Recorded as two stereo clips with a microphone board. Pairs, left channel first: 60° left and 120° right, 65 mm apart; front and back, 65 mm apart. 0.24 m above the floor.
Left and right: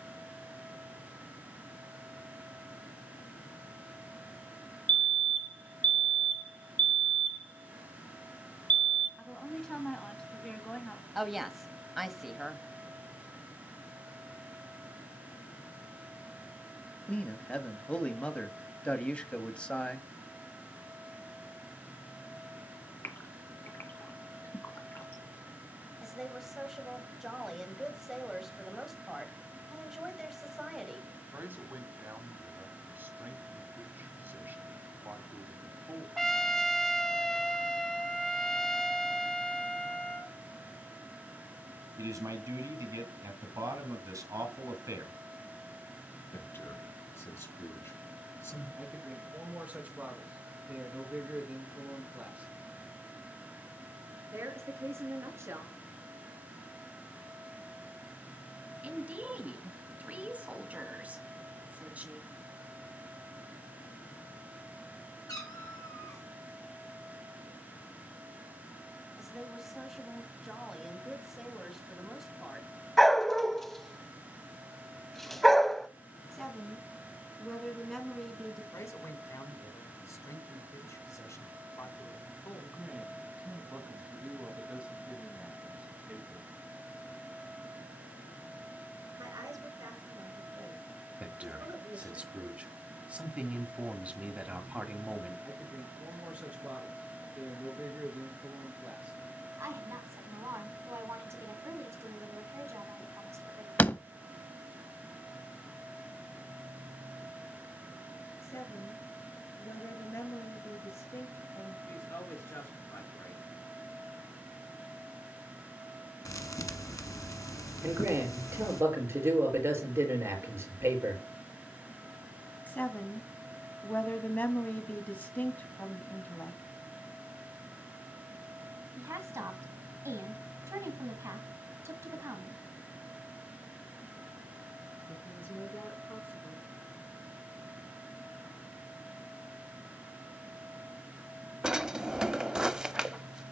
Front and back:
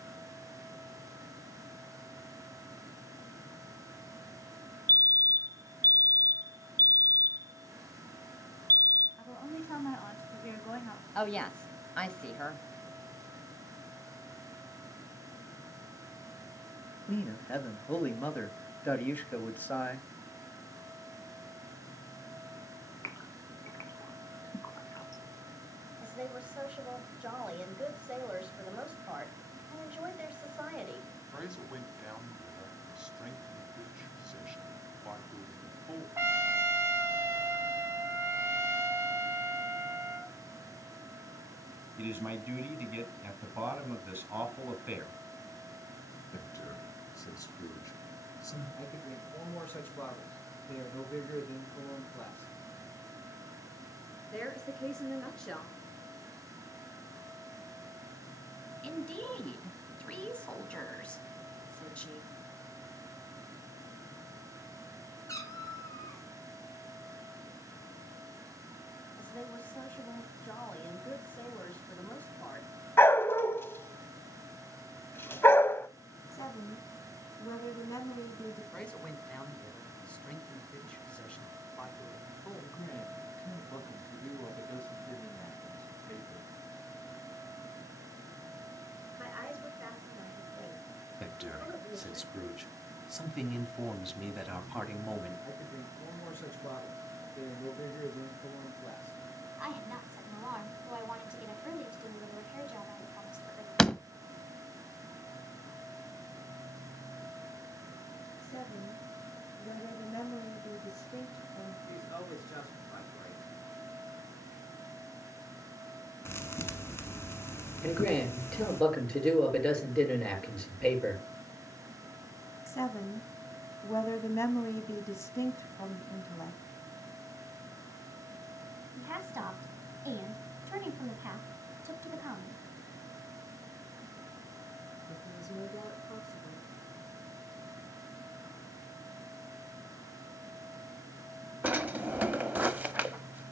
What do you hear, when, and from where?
4.9 s a fire alarm: 25° left, 2 m
9.2 s a woman speaking: 10° right, 1.6 m
11.2 s a woman speaking: 35° right, 0.9 m
17.1 s a man speaking: 15° left, 1.2 m
23.0 s a gasp: 20° left, 2 m
26.0 s a woman speaking: 165° left, 1.4 m
31.3 s a man speaking: 115° right, 1.3 m
36.2 s a trumpet: 140° left, 0.8 m
42.0 s a man speaking: 125° right, 2.5 m
46.3 s a man speaking: 20° left, 3 m
48.8 s a man speaking: 60° right, 2.5 m
54.3 s a woman speaking: 80° right, 3 m
58.8 s a woman speaking: 65° right, 1.7 m
65.3 s a cat meowing: 40° left, 1.9 m
69.2 s a woman speaking: 35° right, 1.8 m
73.0 s a dog barking: 25° right, 0.6 m
76.3 s a woman speaking: 25° right, 2.5 m
78.7 s a man speaking: 70° left, 1.7 m
82.6 s a man speaking: 55° right, 1.6 m
89.2 s a woman speaking: 115° right, 3 m
91.2 s a man speaking: 105° right, 1.2 m
95.4 s a man speaking: 55° right, 2.5 m
99.6 s a woman speaking: 110° right, 1.8 m
103.8 s a door slam: 65° left, 0.7 m
108.4 s a woman speaking: 20° left, 4 m
111.9 s a woman speaking: 15° left, 3.5 m
116.2 s a thud: 45° left, 1.0 m
117.8 s a man speaking: 75° right, 4.5 m
122.7 s a woman speaking: 10° left, 1.5 m
129.0 s a woman speaking: 135° right, 1.7 m
135.1 s a woman speaking: 5° left, 2.5 m
141.6 s a drawer: straight behind, 0.7 m